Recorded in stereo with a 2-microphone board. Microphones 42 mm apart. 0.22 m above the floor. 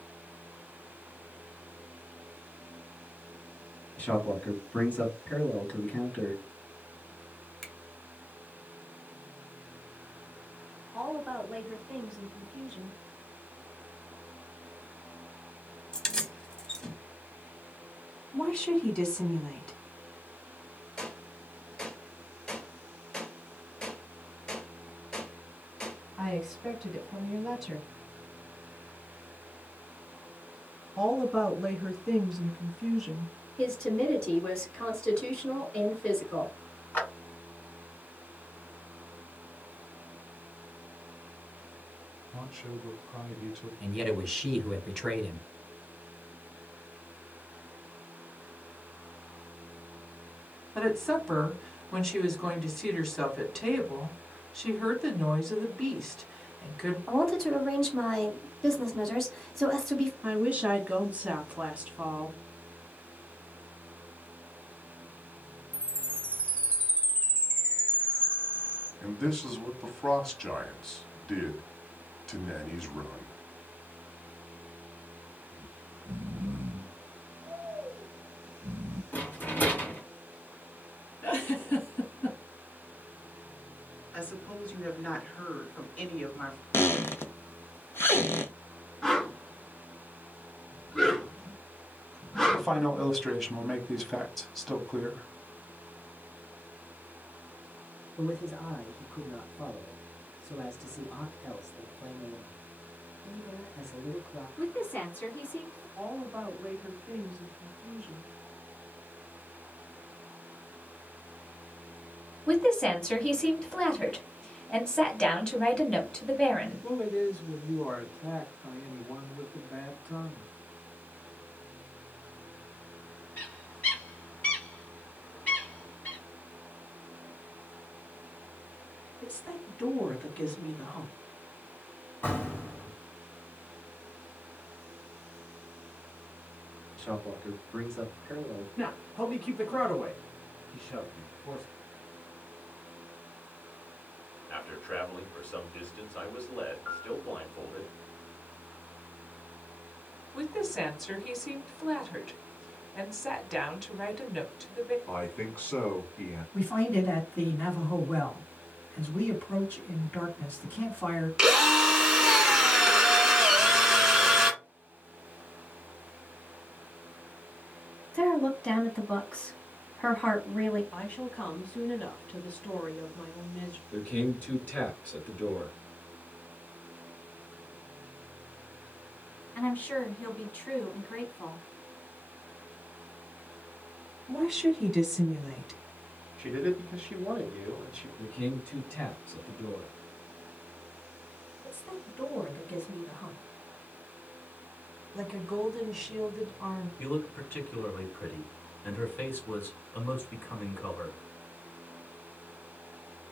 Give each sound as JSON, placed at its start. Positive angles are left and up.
{"t": 4.0, "sound": "a man speaking", "side_deg": 40, "distance_m": 1.6}
{"t": 7.6, "sound": "a finger snap", "side_deg": 5, "distance_m": 0.9}
{"t": 10.9, "sound": "a woman speaking", "side_deg": -5, "distance_m": 1.0}
{"t": 15.9, "sound": "keys jangling", "side_deg": 20, "distance_m": 0.7}
{"t": 18.3, "sound": "a woman speaking", "side_deg": 20, "distance_m": 1.7}
{"t": 21.0, "sound": "a gunshot", "side_deg": 20, "distance_m": 1.2}
{"t": 26.2, "sound": "a woman speaking", "side_deg": 0, "distance_m": 1.2}
{"t": 31.0, "sound": "a woman speaking", "side_deg": 5, "distance_m": 1.7}
{"t": 33.6, "sound": "a woman speaking", "side_deg": 25, "distance_m": 1.7}
{"t": 36.9, "sound": "a clap", "side_deg": 45, "distance_m": 2.0}
{"t": 42.3, "sound": "a man speaking", "side_deg": 0, "distance_m": 1.1}
{"t": 43.8, "sound": "a man speaking", "side_deg": 5, "distance_m": 1.0}
{"t": 50.8, "sound": "a woman speaking", "side_deg": 5, "distance_m": 1.4}
{"t": 57.1, "sound": "a woman speaking", "side_deg": 5, "distance_m": 1.3}
{"t": 60.2, "sound": "a woman speaking", "side_deg": -35, "distance_m": 1.2}
{"t": 65.7, "sound": "a chime", "side_deg": 35, "distance_m": 1.5}
{"t": 69.0, "sound": "a man speaking", "side_deg": 10, "distance_m": 1.0}
{"t": 75.5, "sound": "snoring", "side_deg": -55, "distance_m": 0.6}
{"t": 79.1, "sound": "a rattle", "side_deg": 45, "distance_m": 2.0}
{"t": 81.2, "sound": "a giggle", "side_deg": 55, "distance_m": 1.8}
{"t": 84.1, "sound": "a woman speaking", "side_deg": 35, "distance_m": 2.5}
{"t": 86.7, "sound": "a squeak", "side_deg": 65, "distance_m": 0.5}
{"t": 89.0, "sound": "a whoosh", "side_deg": 10, "distance_m": 2.0}
{"t": 92.5, "sound": "a man speaking", "side_deg": 5, "distance_m": 1.0}
{"t": 98.2, "sound": "a man speaking", "side_deg": 25, "distance_m": 1.6}
{"t": 104.6, "sound": "a woman speaking", "side_deg": 45, "distance_m": 2.0}
{"t": 106.0, "sound": "a woman speaking", "side_deg": -15, "distance_m": 1.2}
{"t": 112.5, "sound": "a woman speaking", "side_deg": 20, "distance_m": 1.0}
{"t": 116.8, "sound": "a man speaking", "side_deg": 40, "distance_m": 2.0}
{"t": 123.4, "sound": "a bird", "side_deg": 35, "distance_m": 2.0}
{"t": 129.2, "sound": "a woman speaking", "side_deg": 35, "distance_m": 2.5}
{"t": 132.2, "sound": "an explosion", "side_deg": 55, "distance_m": 2.0}
{"t": 137.0, "sound": "a man speaking", "side_deg": 20, "distance_m": 1.3}
{"t": 138.8, "sound": "a man speaking", "side_deg": 10, "distance_m": 1.5}
{"t": 144.5, "sound": "a man speaking", "side_deg": 40, "distance_m": 1.7}
{"t": 146.8, "sound": "a piano", "side_deg": -5, "distance_m": 0.8}
{"t": 150.3, "sound": "a woman speaking", "side_deg": 5, "distance_m": 0.9}
{"t": 155.1, "sound": "a man speaking", "side_deg": 45, "distance_m": 1.6}
{"t": 156.5, "sound": "a man speaking", "side_deg": 45, "distance_m": 2.0}
{"t": 161.4, "sound": "a drill", "side_deg": -15, "distance_m": 0.8}
{"t": 168.1, "sound": "a woman speaking", "side_deg": 25, "distance_m": 1.2}
{"t": 170.9, "sound": "a woman speaking", "side_deg": 35, "distance_m": 1.3}
{"t": 173.9, "sound": "a man speaking", "side_deg": 40, "distance_m": 2.5}
{"t": 179.6, "sound": "a woman speaking", "side_deg": 40, "distance_m": 1.4}
{"t": 184.3, "sound": "a woman speaking", "side_deg": 0, "distance_m": 1.9}
{"t": 186.4, "sound": "a man speaking", "side_deg": -20, "distance_m": 1.0}
{"t": 188.2, "sound": "a man speaking", "side_deg": 30, "distance_m": 1.8}
{"t": 191.6, "sound": "a woman speaking", "side_deg": 55, "distance_m": 2.5}
{"t": 195.1, "sound": "a woman speaking", "side_deg": 0, "distance_m": 1.8}
{"t": 197.0, "sound": "a man speaking", "side_deg": 55, "distance_m": 1.8}